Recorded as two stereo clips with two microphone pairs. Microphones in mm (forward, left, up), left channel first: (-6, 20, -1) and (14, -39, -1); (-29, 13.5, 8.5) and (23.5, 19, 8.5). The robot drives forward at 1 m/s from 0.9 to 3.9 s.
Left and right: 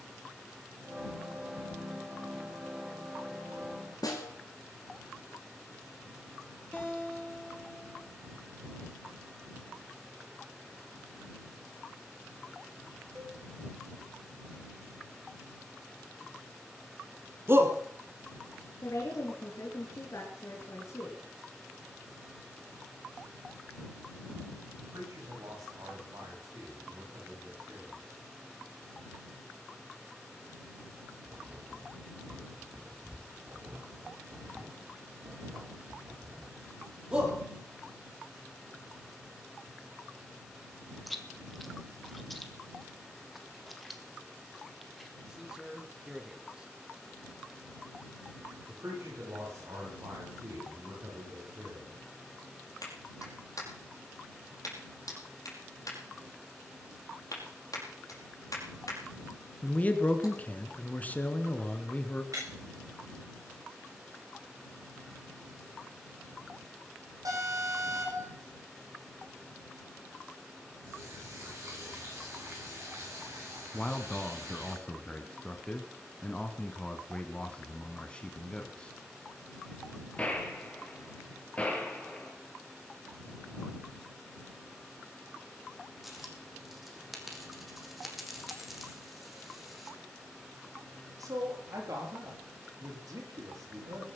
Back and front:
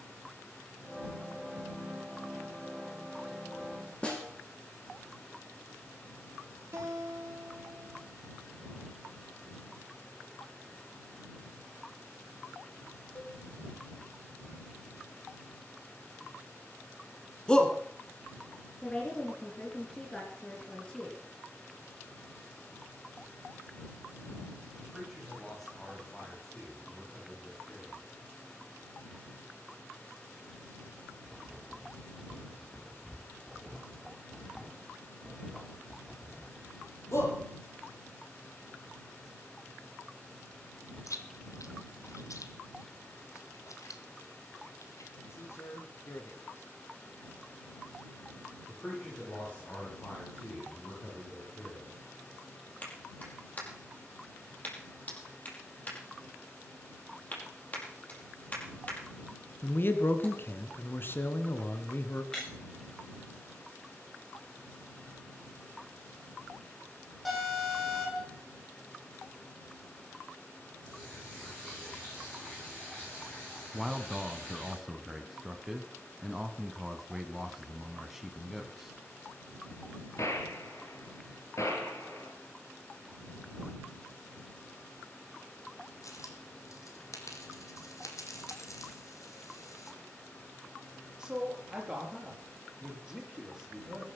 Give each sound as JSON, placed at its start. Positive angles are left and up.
{"t": 4.0, "sound": "a snare drum", "azimuth_deg": 115, "distance_m": 3.0}
{"t": 6.7, "sound": "a guitar", "azimuth_deg": 35, "distance_m": 3.5}
{"t": 13.2, "sound": "a cowbell", "azimuth_deg": -125, "distance_m": 5.5}
{"t": 17.5, "sound": "a shout", "azimuth_deg": -105, "distance_m": 1.7}
{"t": 18.8, "sound": "a woman speaking", "azimuth_deg": 115, "distance_m": 2.5}
{"t": 24.8, "sound": "a man speaking", "azimuth_deg": -90, "distance_m": 10.0}
{"t": 31.2, "sound": "writing", "azimuth_deg": -85, "distance_m": 7.5}
{"t": 37.1, "sound": "a shout", "azimuth_deg": -145, "distance_m": 6.5}
{"t": 41.1, "sound": "chewing", "azimuth_deg": -165, "distance_m": 1.4}
{"t": 45.2, "sound": "a man speaking", "azimuth_deg": -150, "distance_m": 2.5}
{"t": 48.7, "sound": "a man speaking", "azimuth_deg": -110, "distance_m": 7.5}
{"t": 52.8, "sound": "a clap", "azimuth_deg": 125, "distance_m": 5.5}
{"t": 59.6, "sound": "a man speaking", "azimuth_deg": 160, "distance_m": 1.5}
{"t": 62.3, "sound": "breaking glass", "azimuth_deg": -100, "distance_m": 9.5}
{"t": 67.2, "sound": "an alarm", "azimuth_deg": -90, "distance_m": 8.5}
{"t": 70.8, "sound": "a running tap", "azimuth_deg": -110, "distance_m": 9.5}
{"t": 73.7, "sound": "a man speaking", "azimuth_deg": 75, "distance_m": 1.1}
{"t": 80.2, "sound": "a gunshot", "azimuth_deg": 175, "distance_m": 3.0}
{"t": 86.0, "sound": "a dropped coin", "azimuth_deg": -160, "distance_m": 3.0}
{"t": 91.2, "sound": "a man speaking", "azimuth_deg": -70, "distance_m": 4.5}